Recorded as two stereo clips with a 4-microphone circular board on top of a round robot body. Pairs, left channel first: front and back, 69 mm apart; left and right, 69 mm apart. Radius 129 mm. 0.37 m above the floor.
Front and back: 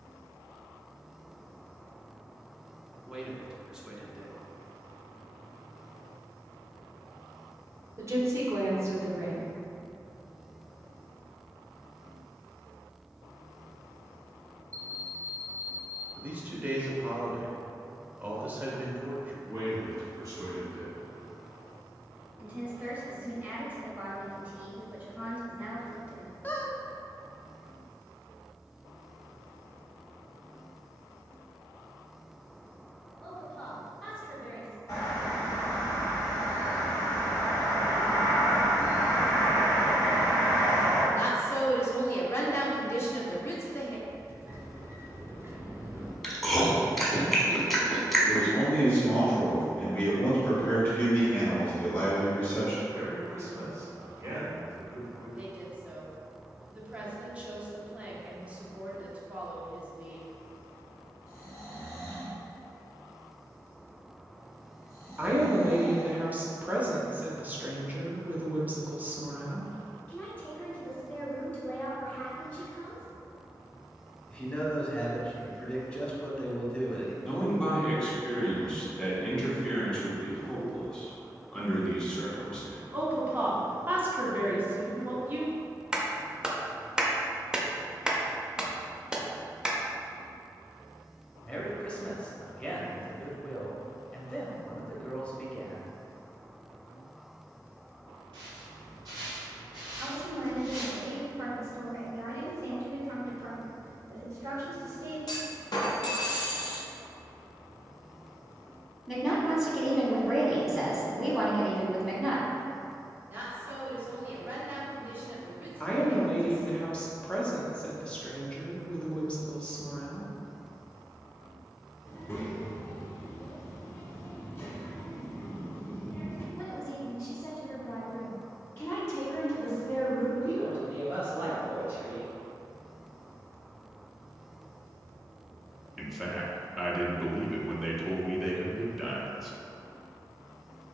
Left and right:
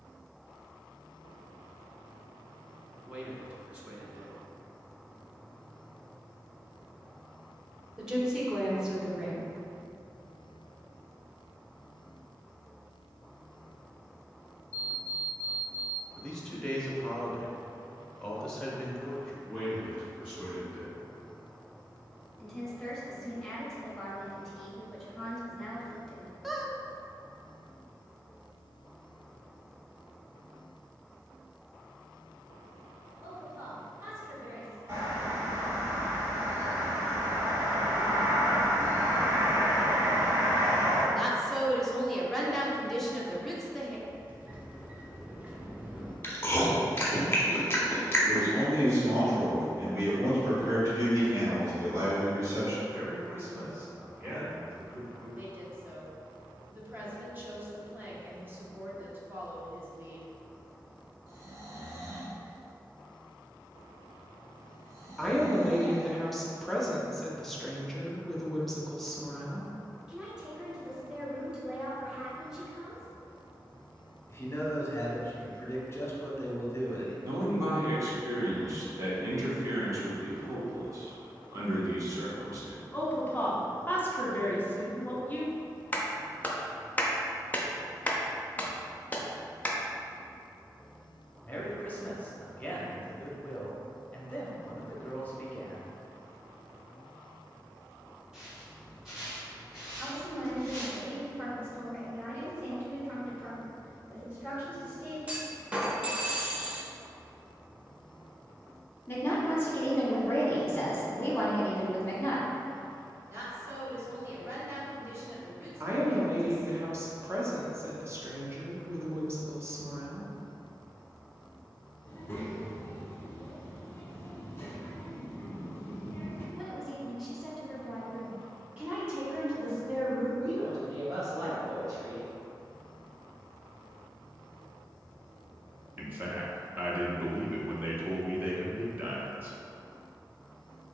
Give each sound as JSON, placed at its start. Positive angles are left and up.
{"t": 3.1, "sound": "a man speaking", "azimuth_deg": -115, "distance_m": 0.9}
{"t": 8.0, "sound": "a woman speaking", "azimuth_deg": -165, "distance_m": 1.0}
{"t": 14.7, "sound": "an alarm clock", "azimuth_deg": 160, "distance_m": 0.5}
{"t": 16.2, "sound": "a man speaking", "azimuth_deg": 155, "distance_m": 0.8}
{"t": 19.5, "sound": "a man speaking", "azimuth_deg": -165, "distance_m": 2.0}
{"t": 22.4, "sound": "a woman speaking", "azimuth_deg": 170, "distance_m": 1.2}
{"t": 26.4, "sound": "a squeak", "azimuth_deg": 0, "distance_m": 0.6}
{"t": 33.2, "sound": "a woman speaking", "azimuth_deg": -70, "distance_m": 1.6}
{"t": 34.9, "sound": "a bird", "azimuth_deg": -45, "distance_m": 1.4}
{"t": 41.1, "sound": "a woman speaking", "azimuth_deg": 5, "distance_m": 0.9}
{"t": 44.1, "sound": "a sliding door", "azimuth_deg": -150, "distance_m": 0.8}
{"t": 46.2, "sound": "chewing", "azimuth_deg": 85, "distance_m": 1.1}
{"t": 48.2, "sound": "a man speaking", "azimuth_deg": -60, "distance_m": 1.8}
{"t": 52.9, "sound": "a man speaking", "azimuth_deg": -145, "distance_m": 1.8}
{"t": 55.4, "sound": "a woman speaking", "azimuth_deg": -125, "distance_m": 0.9}
{"t": 61.3, "sound": "snoring", "azimuth_deg": -55, "distance_m": 1.5}
{"t": 65.2, "sound": "a woman speaking", "azimuth_deg": 175, "distance_m": 0.9}
{"t": 70.1, "sound": "a woman speaking", "azimuth_deg": -25, "distance_m": 1.3}
{"t": 74.3, "sound": "a man speaking", "azimuth_deg": 65, "distance_m": 0.9}
{"t": 77.2, "sound": "a man speaking", "azimuth_deg": -75, "distance_m": 1.2}
{"t": 82.9, "sound": "a woman speaking", "azimuth_deg": 135, "distance_m": 0.9}
{"t": 85.9, "sound": "a clap", "azimuth_deg": 115, "distance_m": 0.7}
{"t": 91.4, "sound": "a man speaking", "azimuth_deg": 55, "distance_m": 1.0}
{"t": 98.3, "sound": "footsteps", "azimuth_deg": -175, "distance_m": 0.8}
{"t": 100.0, "sound": "a woman speaking", "azimuth_deg": -150, "distance_m": 1.8}
{"t": 105.3, "sound": "a clunk", "azimuth_deg": -20, "distance_m": 0.5}
{"t": 109.1, "sound": "a woman speaking", "azimuth_deg": 95, "distance_m": 1.1}
{"t": 113.3, "sound": "a woman speaking", "azimuth_deg": -130, "distance_m": 1.3}
{"t": 115.8, "sound": "a woman speaking", "azimuth_deg": -65, "distance_m": 0.9}
{"t": 122.1, "sound": "a child speaking", "azimuth_deg": 50, "distance_m": 1.1}
{"t": 126.6, "sound": "a woman speaking", "azimuth_deg": -5, "distance_m": 1.1}
{"t": 128.8, "sound": "a woman speaking", "azimuth_deg": -40, "distance_m": 1.6}
{"t": 130.4, "sound": "a woman speaking", "azimuth_deg": -120, "distance_m": 1.7}
{"t": 136.0, "sound": "a man speaking", "azimuth_deg": -95, "distance_m": 0.8}